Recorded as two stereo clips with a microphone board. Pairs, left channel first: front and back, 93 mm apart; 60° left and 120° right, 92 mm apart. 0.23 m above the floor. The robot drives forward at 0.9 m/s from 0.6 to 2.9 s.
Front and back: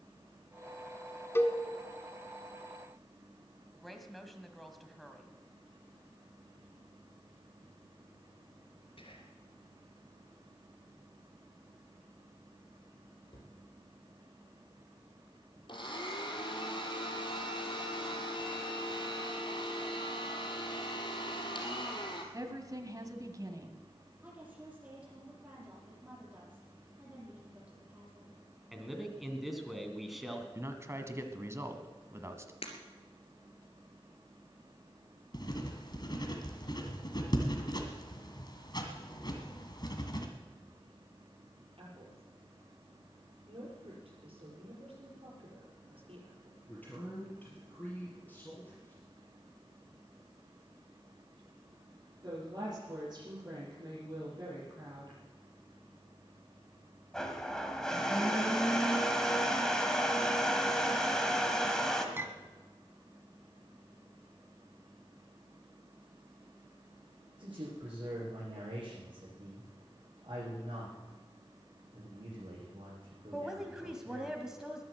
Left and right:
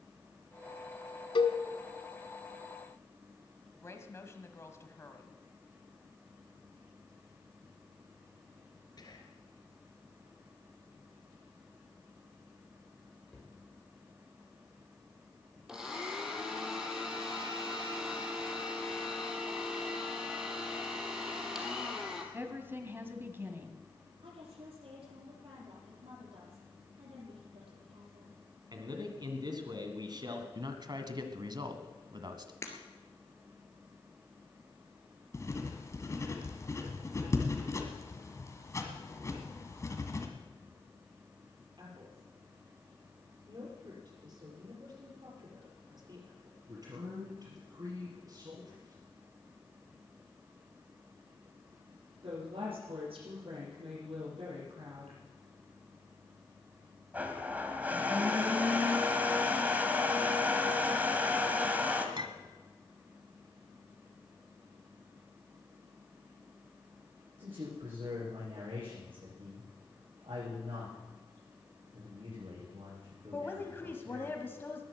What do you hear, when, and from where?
1.4 s a cowbell: 60° left, 1.1 m; by 1.6 s 70° left, 1.1 m
3.8 s a woman speaking: 85° left, 1.5 m
9.0 s whispering: 15° left, 3 m
13.3 s a cupboard door: 25° right, 5 m
15.7 s a blender: 35° right, 2.5 m
22.3 s a woman speaking: 170° right, 1.8 m
24.2 s a woman speaking: 105° right, 7.5 m
28.7 s a man speaking: 90° right, 2 m
30.6 s a man speaking: 130° right, 1.5 m
32.6 s breaking glass: straight ahead, 2.5 m
35.3 s writing: 15° left, 1.9 m
41.8 s a woman speaking: 160° right, 6.5 m
46.7 s a man speaking: 75° right, 4.5 m
52.2 s a woman speaking: 135° right, 6.5 m
57.1 s a blender: 75° right, 1.6 m
62.1 s a clink: 120° right, 1.0 m
67.4 s a man speaking: 145° right, 6 m
73.3 s a woman speaking: 100° left, 1.2 m